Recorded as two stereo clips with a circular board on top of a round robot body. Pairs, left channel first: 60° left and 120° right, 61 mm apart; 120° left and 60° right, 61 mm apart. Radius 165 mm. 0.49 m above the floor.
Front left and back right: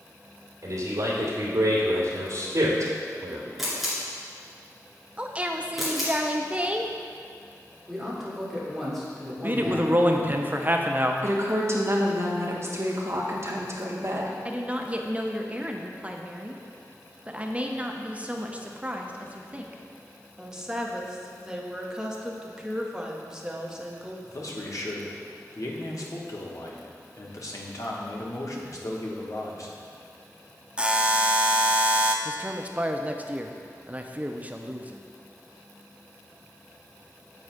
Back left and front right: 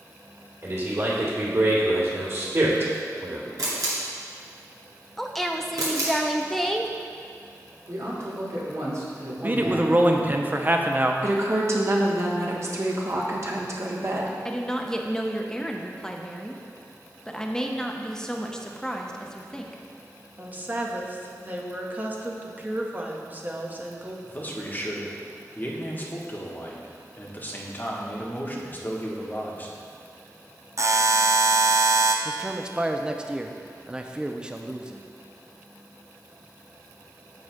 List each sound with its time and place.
0.6 s a man speaking: 100° right, 2.5 m
3.6 s a camera shutter: 35° right, 1.9 m
5.2 s a woman speaking: 155° right, 0.7 m
7.9 s a man speaking: 30° right, 2.5 m
9.4 s a man speaking: 90° right, 0.9 m
11.2 s a woman speaking: 90° right, 1.5 m
14.4 s a woman speaking: 170° right, 0.9 m
20.4 s a woman speaking: 50° right, 1.3 m
24.2 s a man speaking: 65° left, 1.4 m
30.8 s a buzzer: 50° right, 0.7 m
32.2 s a man speaking: 115° right, 0.7 m